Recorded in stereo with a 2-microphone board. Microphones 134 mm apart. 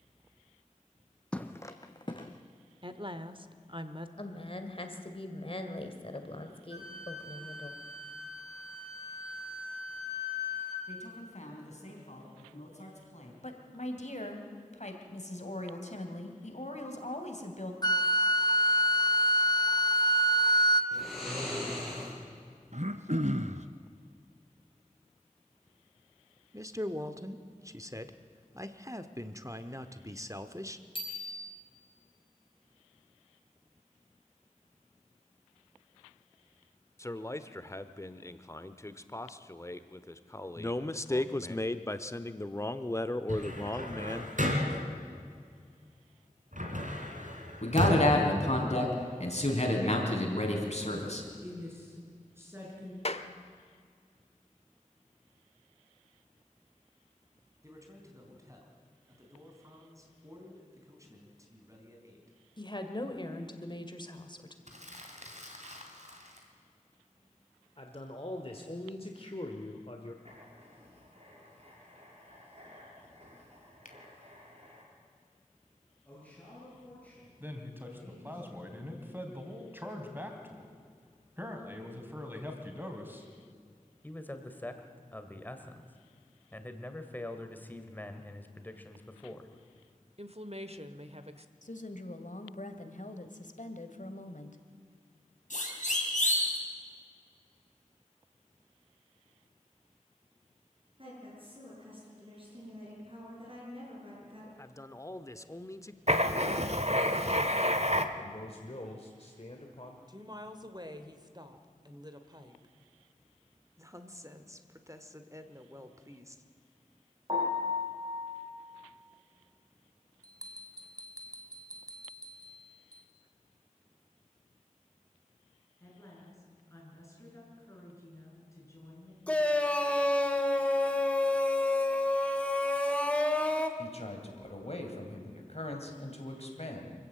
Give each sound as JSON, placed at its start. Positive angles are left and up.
{"t": 1.3, "sound": "footsteps", "side_deg": 5, "distance_m": 1.1}
{"t": 2.8, "sound": "a woman speaking", "side_deg": -40, "distance_m": 1.1}
{"t": 4.2, "sound": "a woman speaking", "side_deg": 45, "distance_m": 2.0}
{"t": 6.7, "sound": "a flute", "side_deg": -25, "distance_m": 8.5}
{"t": 10.9, "sound": "a man speaking", "side_deg": 60, "distance_m": 4.0}
{"t": 13.4, "sound": "a woman speaking", "side_deg": 60, "distance_m": 3.0}
{"t": 17.8, "sound": "a flute", "side_deg": 30, "distance_m": 1.1}
{"t": 20.9, "sound": "snoring", "side_deg": 0, "distance_m": 9.0}
{"t": 22.7, "sound": "throat clearing", "side_deg": -60, "distance_m": 0.9}
{"t": 26.5, "sound": "a man speaking", "side_deg": -25, "distance_m": 0.9}
{"t": 30.9, "sound": "a bicycle bell", "side_deg": 45, "distance_m": 4.5}
{"t": 37.0, "sound": "a man speaking", "side_deg": 20, "distance_m": 0.9}
{"t": 40.6, "sound": "a man speaking", "side_deg": 20, "distance_m": 0.7}
{"t": 43.3, "sound": "a cupboard door", "side_deg": -70, "distance_m": 3.0}
{"t": 47.6, "sound": "a man speaking", "side_deg": 55, "distance_m": 4.0}
{"t": 51.4, "sound": "a woman speaking", "side_deg": -20, "distance_m": 7.0}
{"t": 53.0, "sound": "a clap", "side_deg": 50, "distance_m": 0.9}
{"t": 57.6, "sound": "a man speaking", "side_deg": -25, "distance_m": 4.0}
{"t": 62.6, "sound": "a woman speaking", "side_deg": 35, "distance_m": 2.0}
{"t": 64.7, "sound": "crumpling", "side_deg": -60, "distance_m": 3.0}
{"t": 67.8, "sound": "a man speaking", "side_deg": 45, "distance_m": 1.4}
{"t": 70.2, "sound": "writing", "side_deg": -50, "distance_m": 6.0}
{"t": 73.8, "sound": "a finger snap", "side_deg": 70, "distance_m": 1.8}
{"t": 76.0, "sound": "a man speaking", "side_deg": 10, "distance_m": 9.0}
{"t": 77.4, "sound": "a man speaking", "side_deg": -15, "distance_m": 3.0}
{"t": 84.0, "sound": "a man speaking", "side_deg": 15, "distance_m": 1.7}
{"t": 90.2, "sound": "a woman speaking", "side_deg": -50, "distance_m": 1.2}
{"t": 91.6, "sound": "a woman speaking", "side_deg": 65, "distance_m": 1.8}
{"t": 95.5, "sound": "a siren", "side_deg": 65, "distance_m": 3.5}
{"t": 101.0, "sound": "a woman speaking", "side_deg": -40, "distance_m": 8.0}
{"t": 104.6, "sound": "a man speaking", "side_deg": 20, "distance_m": 0.9}
{"t": 106.1, "sound": "writing", "side_deg": -55, "distance_m": 1.2}
{"t": 108.2, "sound": "a man speaking", "side_deg": 50, "distance_m": 1.6}
{"t": 110.1, "sound": "a woman speaking", "side_deg": -30, "distance_m": 1.7}
{"t": 113.8, "sound": "a woman speaking", "side_deg": -25, "distance_m": 1.4}
{"t": 117.3, "sound": "a piano", "side_deg": -40, "distance_m": 7.5}
{"t": 120.2, "sound": "a bell", "side_deg": -25, "distance_m": 2.5}
{"t": 125.8, "sound": "a woman speaking", "side_deg": 20, "distance_m": 7.0}
{"t": 129.3, "sound": "a shout", "side_deg": 10, "distance_m": 2.0}
{"t": 133.8, "sound": "a man speaking", "side_deg": 50, "distance_m": 3.0}